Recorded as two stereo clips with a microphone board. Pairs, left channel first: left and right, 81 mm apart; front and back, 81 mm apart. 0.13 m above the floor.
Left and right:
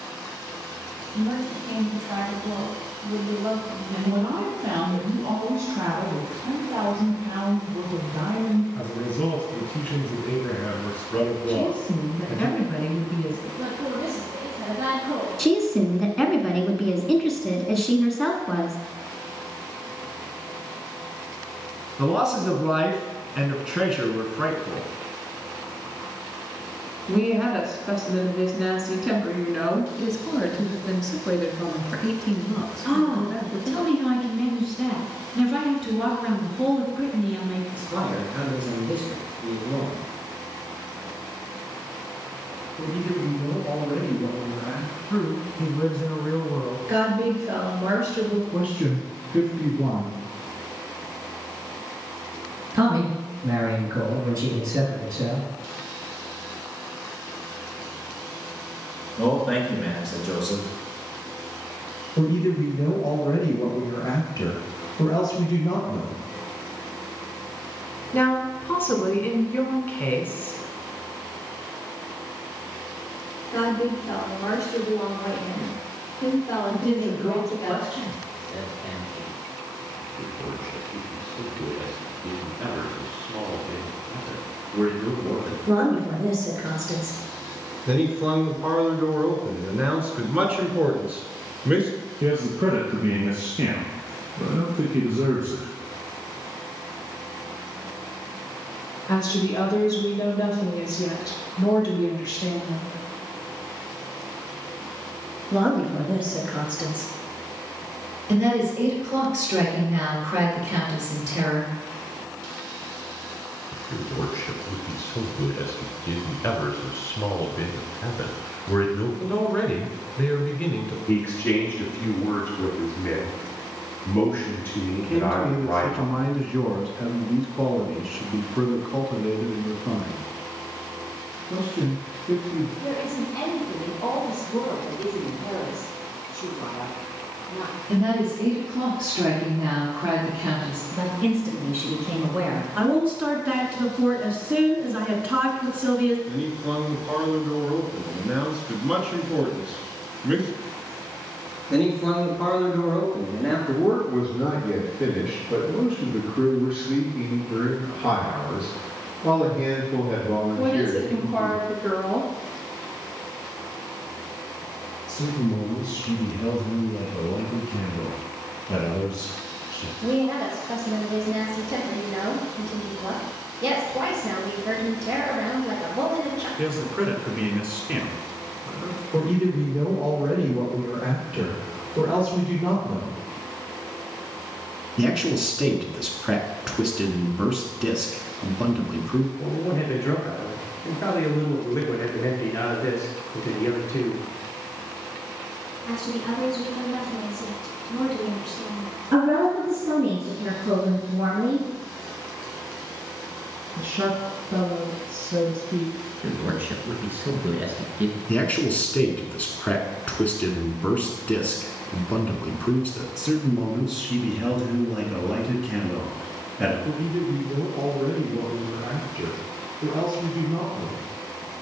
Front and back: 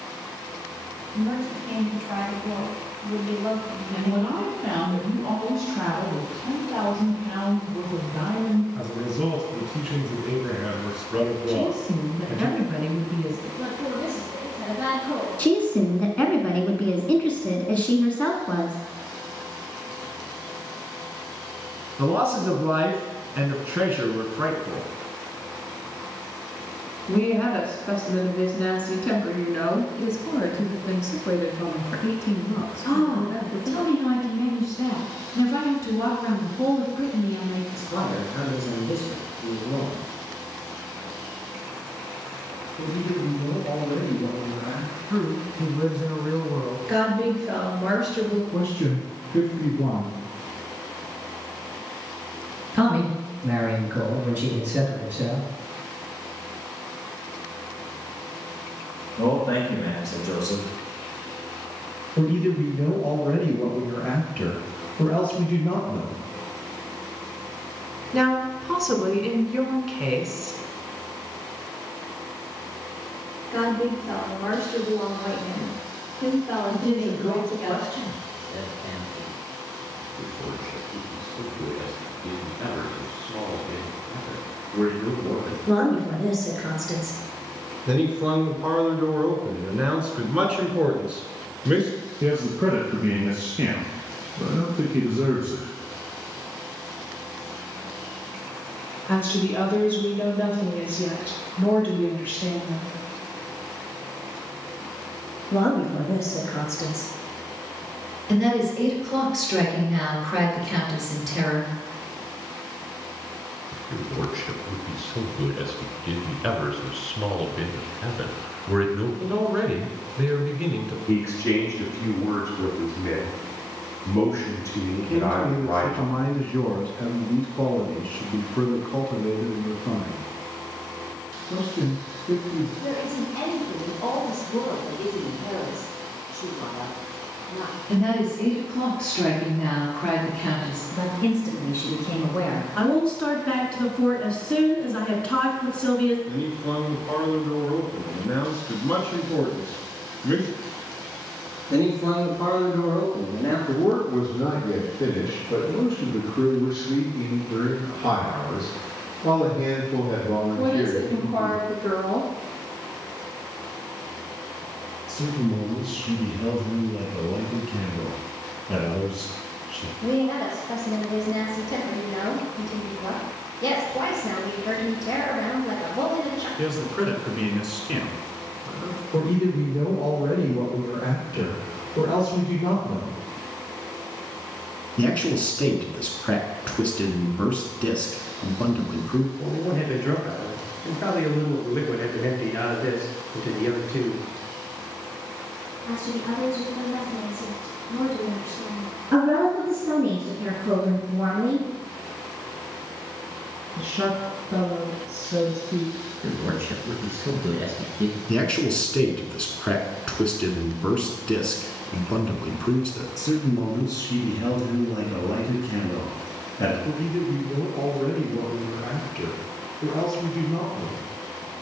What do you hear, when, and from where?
1.1 s a woman speaking: 110° right, 2.5 m
3.9 s a woman speaking: 90° right, 3.5 m
8.8 s a man speaking: 115° left, 1.5 m
11.5 s a woman speaking: 120° left, 1.5 m
13.6 s a woman speaking: 120° right, 2.5 m
15.4 s a woman speaking: straight ahead, 1.0 m
22.0 s a man speaking: 160° right, 1.5 m
27.1 s a woman speaking: 15° right, 1.1 m
30.0 s a woman speaking: 10° left, 1.2 m
32.9 s a woman speaking: 5° right, 2 m
37.7 s a man speaking: 25° right, 1.9 m
42.8 s a man speaking: 10° left, 2.5 m
45.1 s a man speaking: 140° left, 1.4 m
46.9 s a woman speaking: 100° right, 2.5 m
48.5 s a man speaking: 30° right, 1.4 m
52.7 s a man speaking: 110° right, 3 m
59.2 s a man speaking: 5° right, 2 m
62.2 s a man speaking: 70° left, 2.5 m
68.1 s a woman speaking: 95° left, 1.1 m
73.5 s a woman speaking: 60° left, 1.9 m
76.7 s a man speaking: 15° right, 3 m
80.0 s a man speaking: 60° right, 1.9 m
85.7 s a woman speaking: 90° right, 2 m
87.9 s a man speaking: 125° right, 1.1 m
92.2 s a man speaking: 125° right, 2.5 m
99.1 s a woman speaking: 60° left, 3.5 m
105.5 s a woman speaking: 25° right, 1.8 m
108.3 s a woman speaking: 90° right, 2.5 m
113.7 s a man speaking: 85° left, 1.2 m
119.2 s a man speaking: 120° left, 1.1 m
121.1 s a man speaking: 30° left, 2.5 m
125.0 s a man speaking: 25° right, 1.1 m
131.5 s a man speaking: 60° right, 1.2 m
132.8 s a woman speaking: 45° left, 3.5 m
137.9 s a woman speaking: 75° right, 2 m
140.9 s a woman speaking: 40° right, 2 m
142.8 s a woman speaking: 50° right, 1.4 m
146.3 s a man speaking: 25° right, 1.3 m
151.7 s a man speaking: 5° left, 2.5 m
153.7 s a man speaking: 10° right, 2.5 m
160.6 s a woman speaking: 15° right, 2.5 m
165.1 s a man speaking: 85° left, 2.5 m
170.0 s a woman speaking: 40° right, 3 m
176.6 s a man speaking: 100° right, 1.2 m
179.1 s a man speaking: 15° right, 3.5 m
185.0 s a man speaking: 25° right, 1.1 m
189.4 s a man speaking: 50° left, 2.0 m
195.8 s a woman speaking: 10° left, 1.5 m
199.1 s a woman speaking: 125° right, 1.8 m
203.8 s a woman speaking: 120° right, 2.0 m
206.2 s a man speaking: 135° right, 1.9 m
208.3 s a man speaking: 50° left, 1.1 m
213.2 s a man speaking: 10° right, 1.7 m
216.8 s a man speaking: 85° right, 2.5 m